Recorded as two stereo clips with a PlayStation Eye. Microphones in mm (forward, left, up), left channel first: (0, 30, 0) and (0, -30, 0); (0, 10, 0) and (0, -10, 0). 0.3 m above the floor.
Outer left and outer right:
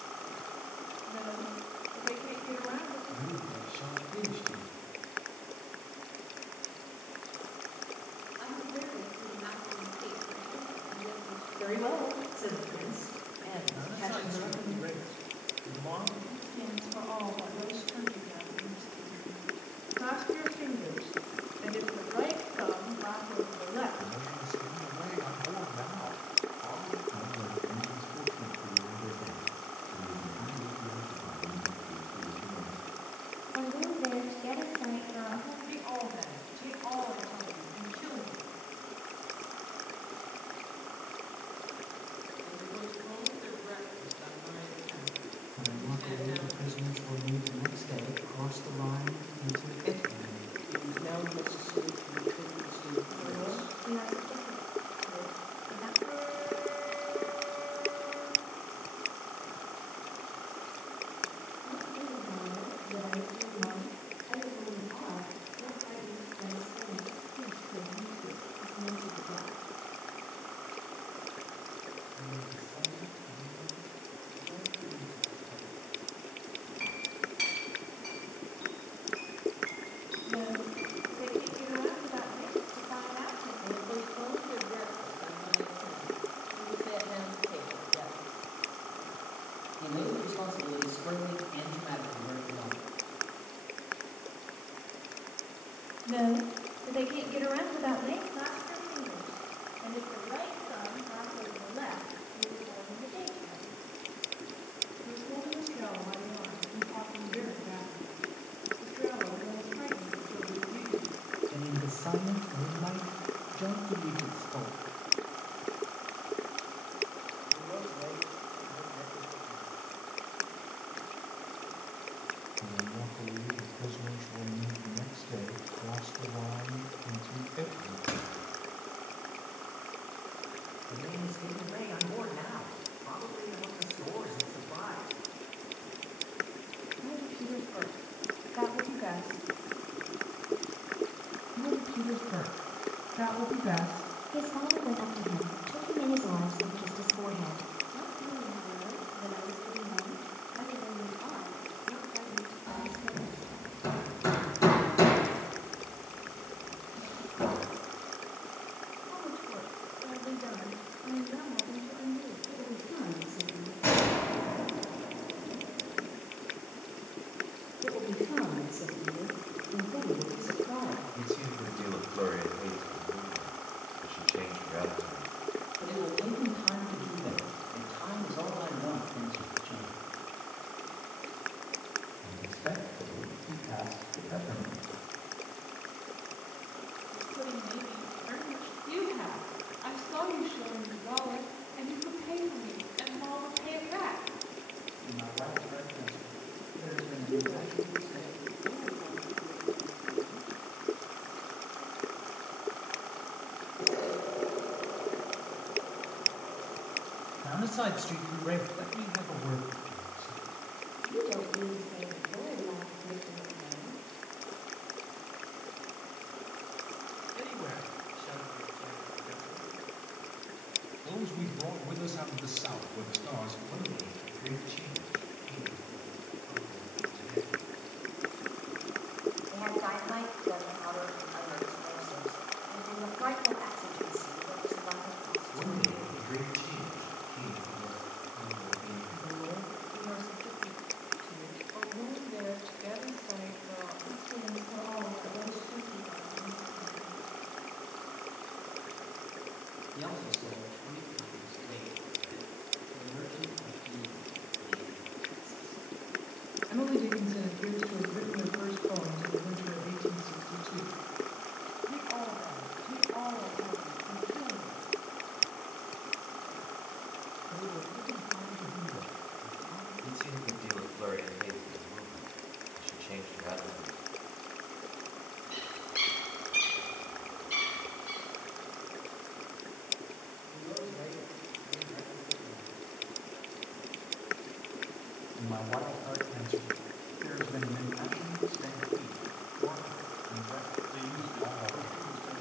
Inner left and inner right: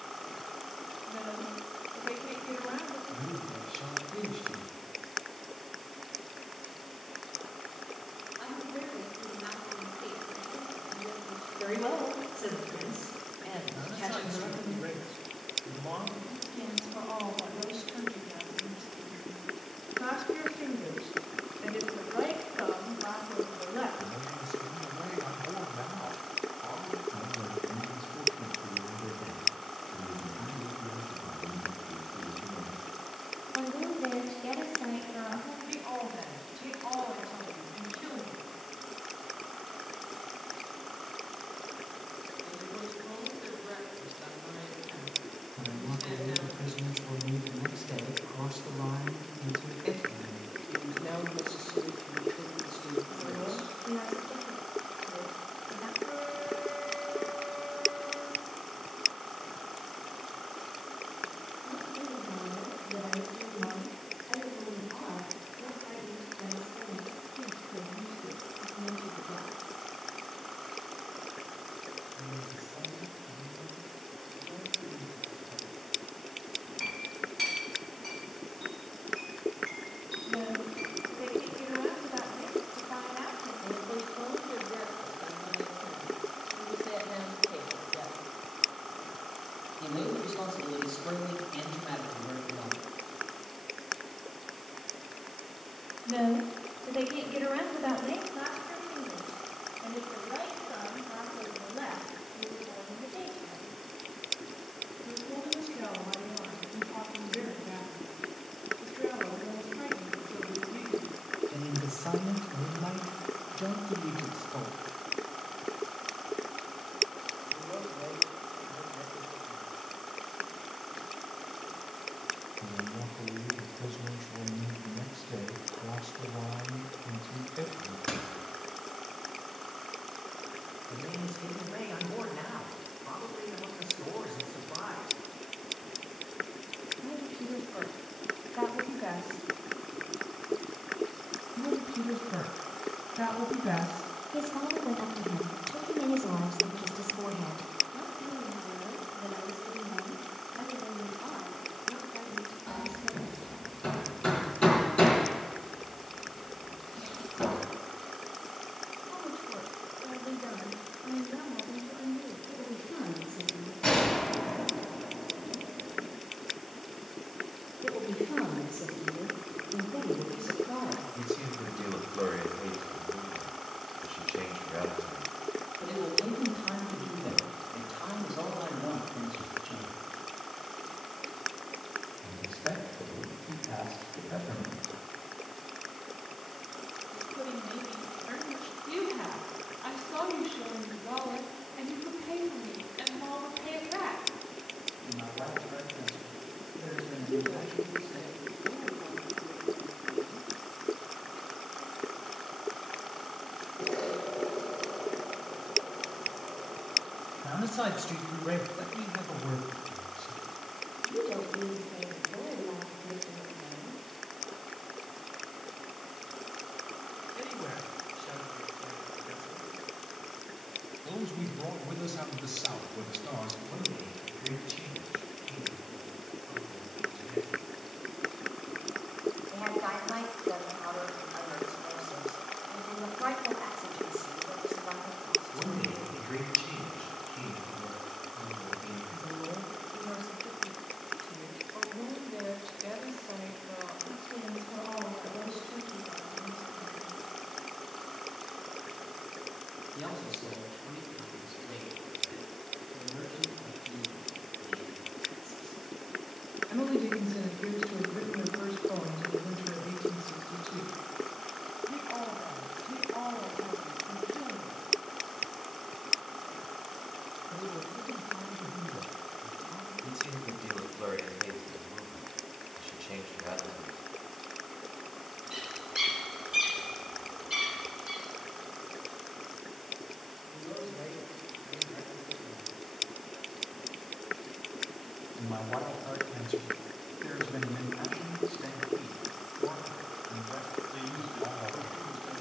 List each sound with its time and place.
1.1 s a woman speaking: 30° left (ahead or behind), 1.9 m
3.1 s a man speaking: 10° left (ahead or behind), 1.6 m
8.4 s a woman speaking: 25° right (ahead or behind), 3.5 m
11.6 s a woman speaking: 40° left (ahead or behind), 3 m
13.7 s a man speaking: 40° right (ahead or behind), 1.6 m
16.3 s a woman speaking: 35° right (ahead or behind), 1.8 m
20.0 s a woman speaking: 15° right (ahead or behind), 1.3 m
24.0 s a man speaking: centre (ahead or behind), 1.0 m
27.1 s a man speaking: 15° left (ahead or behind), 2.5 m
33.5 s a woman speaking: 35° left (ahead or behind), 1.4 m
35.7 s a woman speaking: 35° right (ahead or behind), 2.5 m
42.4 s a woman speaking: 30° right (ahead or behind), 2.5 m
45.6 s a man speaking: 50° right (ahead or behind), 1.6 m
50.7 s a man speaking: 30° left (ahead or behind), 1.9 m
53.1 s a woman speaking: 20° right (ahead or behind), 1.3 m
56.0 s a flute: 10° right (ahead or behind), 1.8 m
61.6 s a woman speaking: 50° left (ahead or behind), 2.5 m
67.3 s a woman speaking: 65° left (ahead or behind), 3 m
72.2 s a man speaking: 25° right (ahead or behind), 1.5 m
76.8 s a clink: centre (ahead or behind), 4 m
80.2 s a woman speaking: 45° right (ahead or behind), 1.8 m
83.6 s a woman speaking: 30° right (ahead or behind), 1.2 m
89.8 s a man speaking: 35° left (ahead or behind), 2 m
96.0 s a woman speaking: 35° right (ahead or behind), 1.4 m
98.3 s a woman speaking: 15° right (ahead or behind), 4 m
105.0 s a woman speaking: centre (ahead or behind), 4 m
111.5 s a man speaking: 35° right (ahead or behind), 1.3 m
117.5 s a man speaking: 25° right (ahead or behind), 1.6 m
122.6 s a man speaking: 10° left (ahead or behind), 1.0 m
128.1 s a door slam: 30° left (ahead or behind), 1.6 m
130.9 s a man speaking: 35° left (ahead or behind), 3.5 m
137.0 s a woman speaking: 20° left (ahead or behind), 1.0 m
141.6 s a woman speaking: 30° right (ahead or behind), 1.6 m
144.3 s a woman speaking: 20° left (ahead or behind), 0.9 m
147.9 s a woman speaking: 30° right (ahead or behind), 2 m
152.7 s hammering: 70° left (ahead or behind), 3.5 m
159.1 s a woman speaking: 20° left (ahead or behind), 1.4 m
162.5 s a woman speaking: 65° left (ahead or behind), 3 m
163.8 s a gunshot: 50° left (ahead or behind), 2 m
167.8 s a woman speaking: 35° left (ahead or behind), 4.5 m
171.2 s a man speaking: 20° right (ahead or behind), 0.9 m
175.8 s a woman speaking: 35° right (ahead or behind), 1.7 m
182.2 s a man speaking: 40° left (ahead or behind), 3.5 m
187.1 s a woman speaking: 30° left (ahead or behind), 1.6 m
188.9 s a woman speaking: 10° left (ahead or behind), 3 m
195.0 s a man speaking: 40° right (ahead or behind), 3.5 m
197.2 s a woman speaking: 65° left (ahead or behind), 4 m
203.8 s an explosion: 65° left (ahead or behind), 0.6 m
207.4 s a man speaking: 5° left (ahead or behind), 1.1 m
208.8 s a man speaking: 30° left (ahead or behind), 1.0 m
211.1 s a woman speaking: 10° right (ahead or behind), 1.2 m
217.3 s a man speaking: 5° left (ahead or behind), 1.7 m
221.1 s a man speaking: 10° right (ahead or behind), 1.2 m
223.7 s a man speaking: 30° right (ahead or behind), 3 m
229.5 s a woman speaking: 35° right (ahead or behind), 1.6 m
235.5 s a man speaking: 55° left (ahead or behind), 4 m
239.1 s a woman speaking: 20° right (ahead or behind), 0.9 m
241.7 s a woman speaking: 15° right (ahead or behind), 1.2 m
244.0 s a woman speaking: 50° left (ahead or behind), 4 m
249.9 s a man speaking: 15° left (ahead or behind), 2 m
256.7 s a woman speaking: 15° left (ahead or behind), 1.1 m
261.9 s a woman speaking: 10° right (ahead or behind), 2.5 m
267.5 s a woman speaking: 55° left (ahead or behind), 1.4 m
270.0 s a man speaking: 30° right (ahead or behind), 1.1 m
275.5 s a bird: 35° right (ahead or behind), 3.5 m
280.5 s a man speaking: 40° left (ahead or behind), 3 m
285.4 s a man speaking: 25° left (ahead or behind), 2 m
290.9 s a man speaking: 35° right (ahead or behind), 1.7 m